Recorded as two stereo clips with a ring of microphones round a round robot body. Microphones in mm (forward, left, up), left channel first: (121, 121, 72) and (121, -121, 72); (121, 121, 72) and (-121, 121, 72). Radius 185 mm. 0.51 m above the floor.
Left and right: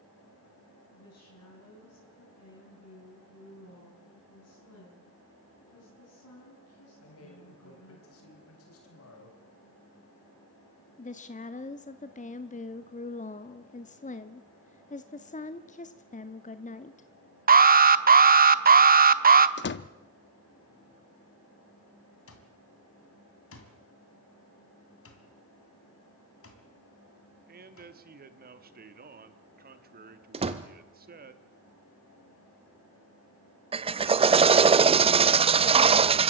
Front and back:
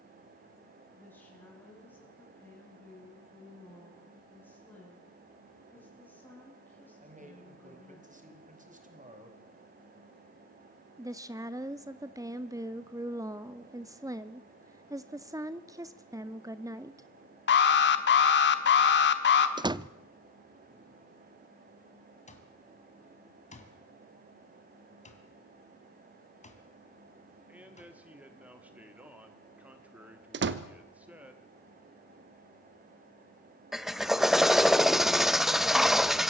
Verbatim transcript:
The shadows of the bamboo grew long and slim as the sun kissed I mean, them we're going to see the princess tomorrow. The shadows of the bamboo grew long and slim as the sun kissed them good night. And as he had now stayed on, contrary to what he had said,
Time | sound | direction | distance
0.9 | a woman speaking | 80° left | 5.5 m
7.0 | a man speaking | 120° left | 4 m
11.0 | a woman speaking | 115° left | 0.8 m
17.5 | an alarm | 40° right | 1.0 m
19.6 | a door slam | 110° left | 0.7 m
22.3 | an alarm clock | 60° left | 2.5 m
27.5 | a man speaking | 100° right | 1.3 m
30.3 | a door slam | 150° right | 0.8 m
33.7 | a drill | 95° right | 0.5 m